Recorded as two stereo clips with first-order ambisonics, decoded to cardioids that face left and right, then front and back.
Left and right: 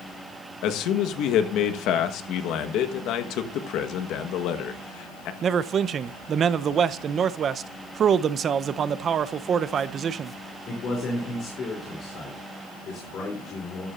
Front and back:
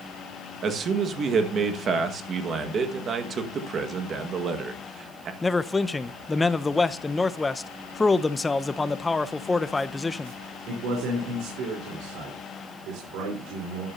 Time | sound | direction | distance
0.6 | a man speaking | 120° left | 1.5 m
5.4 | a man speaking | 70° right | 0.6 m
10.7 | a man speaking | 150° left | 3.5 m